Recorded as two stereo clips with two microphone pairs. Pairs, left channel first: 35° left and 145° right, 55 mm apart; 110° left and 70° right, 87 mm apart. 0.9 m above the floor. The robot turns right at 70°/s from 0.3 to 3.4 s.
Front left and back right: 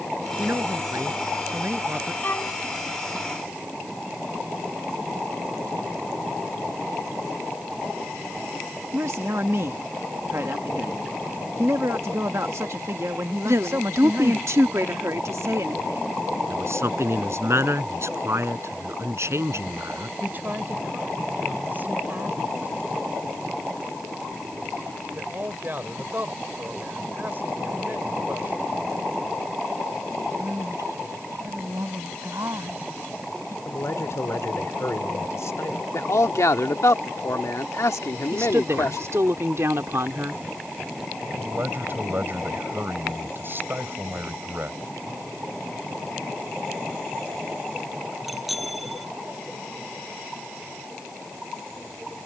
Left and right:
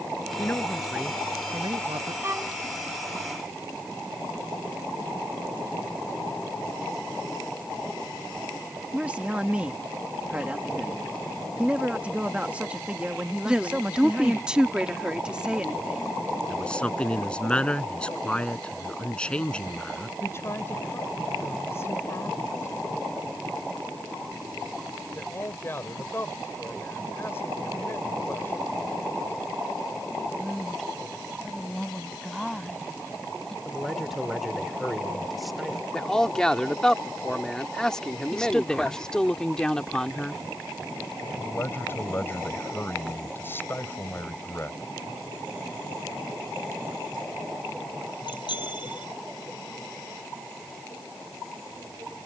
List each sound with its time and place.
0.4 s a man speaking: 165° left; by 2.1 s 70° right
2.2 s a violin: 15° right; by 2.6 s 15° left
8.9 s a man speaking: 140° right
13.4 s a woman speaking: 150° right
16.5 s a man speaking: 175° right
20.2 s a woman speaking: 165° left
25.1 s a man speaking: 170° left
30.4 s a woman speaking: 165° right
33.6 s a man speaking: 20° left
35.9 s a man speaking: 25° left
38.3 s a woman speaking: 170° right
41.3 s a man speaking: 170° left
48.2 s a bicycle bell: 130° left